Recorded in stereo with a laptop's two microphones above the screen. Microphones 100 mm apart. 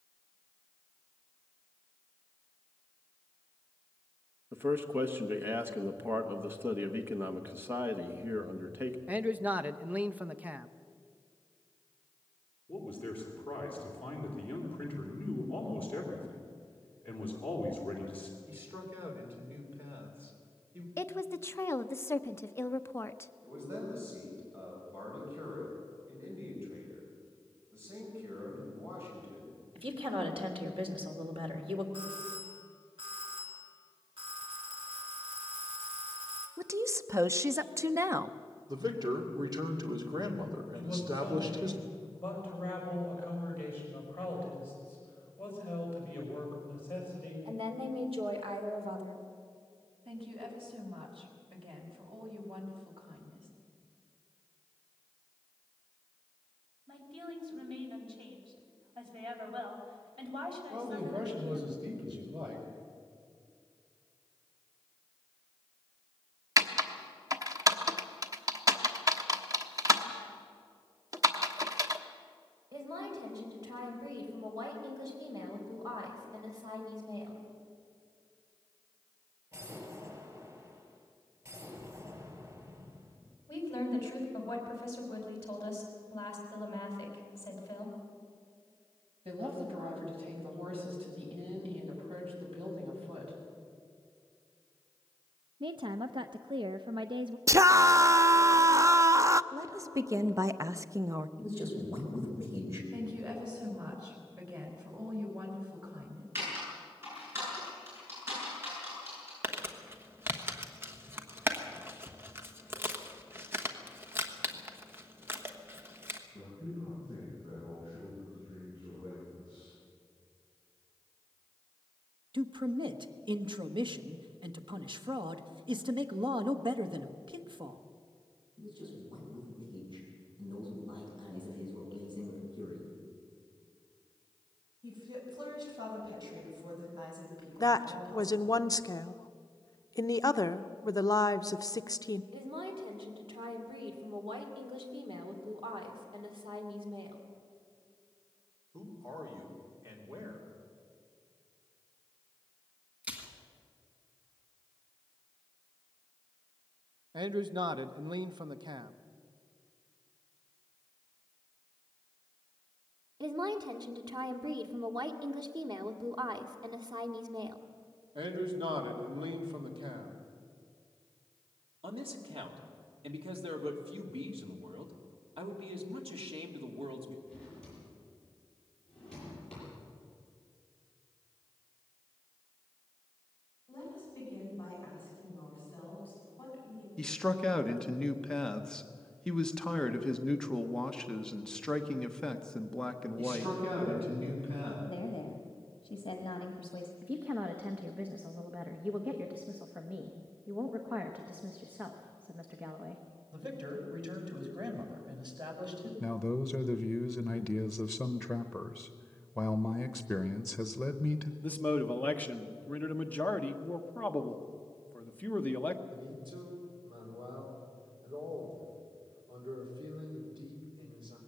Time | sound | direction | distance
4.5 | a man speaking | 25° right (ahead or behind) | 1.2 m
9.1 | a man speaking | 15° right (ahead or behind) | 0.5 m
12.7 | a man speaking | 15° left (ahead or behind) | 2.5 m
18.5 | a man speaking | 25° right (ahead or behind) | 3 m
21.0 | a woman speaking | 25° left (ahead or behind) | 0.6 m
23.4 | a man speaking | 25° right (ahead or behind) | 5 m
29.8 | a woman speaking | 70° right (ahead or behind) | 3.5 m
31.9 | a doorbell | 70° right (ahead or behind) | 3 m
36.6 | a woman speaking | 30° right (ahead or behind) | 0.7 m
38.7 | a man speaking | 45° right (ahead or behind) | 2 m
40.7 | a man speaking | 25° left (ahead or behind) | 6 m
47.5 | a woman speaking | 80° right | 3 m
50.0 | a woman speaking | 70° right (ahead or behind) | 5.5 m
56.9 | a woman speaking | 65° right (ahead or behind) | 4 m
60.7 | a man speaking | 50° right (ahead or behind) | 5 m
66.6 | typing on a keyboard | 40° right (ahead or behind) | 1.2 m
72.7 | a woman speaking | 40° right (ahead or behind) | 4.5 m
79.5 | an explosion | 35° right (ahead or behind) | 6 m
83.5 | a woman speaking | 35° left (ahead or behind) | 4 m
89.2 | a woman speaking | 85° right | 8 m
95.6 | a woman speaking | 60° right (ahead or behind) | 0.6 m
97.5 | a scream | 35° right (ahead or behind) | 0.6 m
99.5 | a woman speaking | 35° right (ahead or behind) | 0.6 m
101.4 | a man speaking | 30° right (ahead or behind) | 4 m
102.9 | a woman speaking | 40° right (ahead or behind) | 5 m
106.3 | typing on a keyboard | 25° right (ahead or behind) | 9.5 m
109.4 | crumpling | 25° right (ahead or behind) | 1.3 m
116.3 | a man speaking | 40° right (ahead or behind) | 9 m
122.3 | a man speaking | 60° right (ahead or behind) | 1.3 m
128.6 | a man speaking | 55° right (ahead or behind) | 8 m
134.8 | a woman speaking | 45° right (ahead or behind) | 6 m
137.6 | a woman speaking | 40° left (ahead or behind) | 0.6 m
142.3 | a woman speaking | 65° right (ahead or behind) | 3 m
148.7 | a man speaking | 30° right (ahead or behind) | 3 m
153.0 | a splash | 15° right (ahead or behind) | 1.6 m
157.1 | a man speaking | 50° right (ahead or behind) | 0.8 m
163.2 | a woman speaking | 45° right (ahead or behind) | 1.8 m
168.2 | a man speaking | 65° right (ahead or behind) | 2.5 m
171.8 | a man speaking | 75° right (ahead or behind) | 2.5 m
177.2 | a drawer | 10° left (ahead or behind) | 8.5 m
183.7 | a woman speaking | 20° left (ahead or behind) | 9.5 m
187.0 | a man speaking | 10° left (ahead or behind) | 0.9 m
193.2 | a man speaking | 85° right | 8.5 m
194.8 | a woman speaking | 55° left (ahead or behind) | 1.5 m
197.0 | a woman speaking | 20° right (ahead or behind) | 1.1 m
203.3 | a man speaking | 50° right (ahead or behind) | 6 m
206.0 | a man speaking | 5° left (ahead or behind) | 0.9 m
211.4 | a man speaking | 15° left (ahead or behind) | 1.0 m
215.9 | a man speaking | 60° right (ahead or behind) | 4 m